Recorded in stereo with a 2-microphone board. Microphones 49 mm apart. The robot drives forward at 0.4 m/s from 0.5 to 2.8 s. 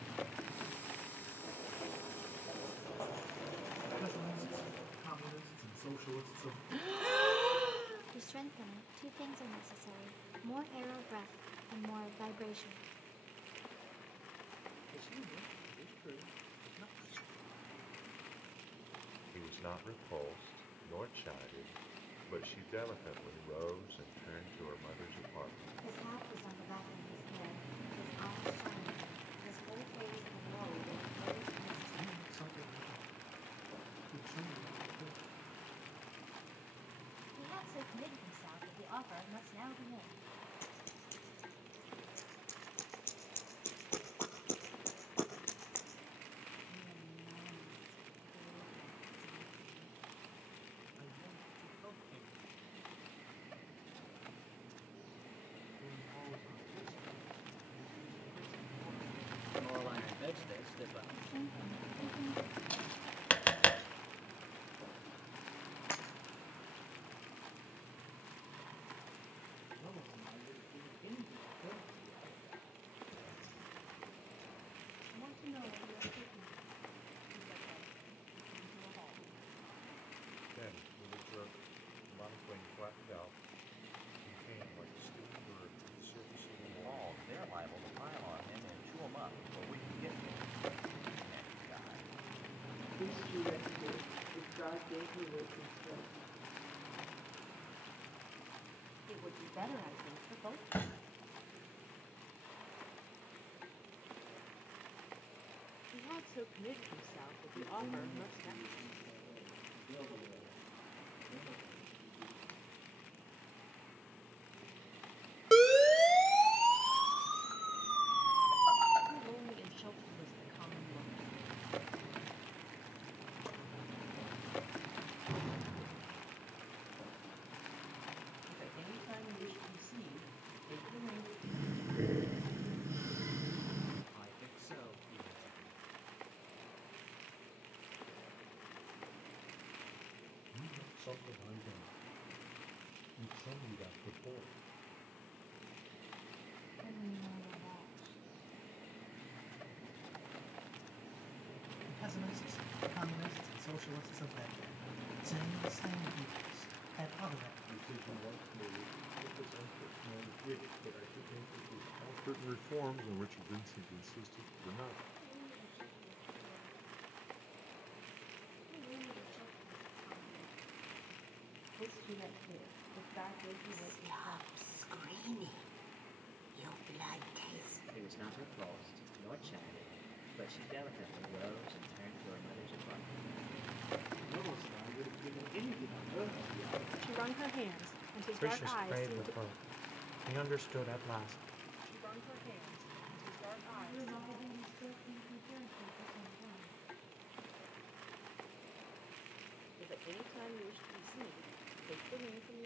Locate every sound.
1.4 s footsteps: 85° left, 6.5 m; by 4.8 s 60° left (ahead or behind), 8 m
3.9 s a man speaking: 45° left (ahead or behind), 4 m
6.7 s a gasp: 20° right (ahead or behind), 1.6 m
8.1 s a woman speaking: 20° right (ahead or behind), 1.1 m
14.9 s a man speaking: 25° left (ahead or behind), 1.4 m
17.0 s a clink: 25° left (ahead or behind), 4 m
19.3 s a man speaking: 45° left (ahead or behind), 1.2 m
25.8 s a woman speaking: 75° left (ahead or behind), 6 m
31.9 s a man speaking: 5° left (ahead or behind), 4.5 m
37.4 s a woman speaking: 30° right (ahead or behind), 2.0 m
40.6 s scissors: 55° left (ahead or behind), 3 m
46.7 s a woman speaking: 80° left, 8 m
51.0 s a man speaking: 10° right (ahead or behind), 4 m
55.8 s a man speaking: 20° right (ahead or behind), 4 m
59.6 s a man speaking: 10° right (ahead or behind), 3.5 m
61.1 s a woman speaking: 55° left (ahead or behind), 2.5 m
62.7 s tapping: 30° left (ahead or behind), 0.5 m
65.9 s breaking glass: 50° left (ahead or behind), 2 m
69.8 s a man speaking: 85° left, 6.5 m
73.1 s keys jangling: 70° left (ahead or behind), 7.5 m
75.1 s a woman speaking: 30° right (ahead or behind), 2.5 m
80.6 s a man speaking: 50° left (ahead or behind), 1.9 m
86.6 s a man speaking: 50° right (ahead or behind), 1.9 m
93.0 s a woman speaking: 25° left (ahead or behind), 4 m
99.1 s a woman speaking: 25° right (ahead or behind), 2.5 m
100.7 s a door slam: 45° left (ahead or behind), 1.1 m
105.9 s a woman speaking: 30° left (ahead or behind), 0.8 m
107.5 s a man speaking: 80° left, 8.5 m
112.5 s a finger snap: 40° left (ahead or behind), 0.7 m
115.5 s a siren: 5° left (ahead or behind), 2.5 m; by 119.0 s 25° left (ahead or behind), 4 m
119.1 s a woman speaking: 10° left (ahead or behind), 3.5 m
123.5 s chopping: 5° right (ahead or behind), 5.5 m
125.3 s an explosion: 10° left (ahead or behind), 3.5 m
128.5 s a woman speaking: 30° right (ahead or behind), 3.5 m
131.4 s breathing: 80° right, 1.0 m
134.1 s a man speaking: 75° left (ahead or behind), 3.5 m
140.5 s a man speaking: 30° left (ahead or behind), 1.9 m
146.8 s a woman speaking: 40° left (ahead or behind), 2.5 m
151.9 s a man speaking: 10° right (ahead or behind), 2.5 m
157.6 s a man speaking: 45° left (ahead or behind), 3.5 m
162.3 s a man speaking: 5° left (ahead or behind), 0.8 m
165.1 s a woman speaking: 40° left (ahead or behind), 5.5 m
168.7 s a woman speaking: 10° left (ahead or behind), 4.5 m
171.8 s a woman speaking: 50° left (ahead or behind), 3 m
173.7 s whispering: 35° right (ahead or behind), 1.2 m
177.9 s a man speaking: centre (ahead or behind), 4.5 m
184.3 s a man speaking: 5° right (ahead or behind), 7.5 m
187.0 s a woman speaking: 15° left (ahead or behind), 0.8 m
188.4 s a man speaking: 10° left (ahead or behind), 1.6 m
191.8 s a woman speaking: 5° left (ahead or behind), 2 m
193.6 s a woman speaking: centre (ahead or behind), 6 m
199.8 s a woman speaking: 35° right (ahead or behind), 1.1 m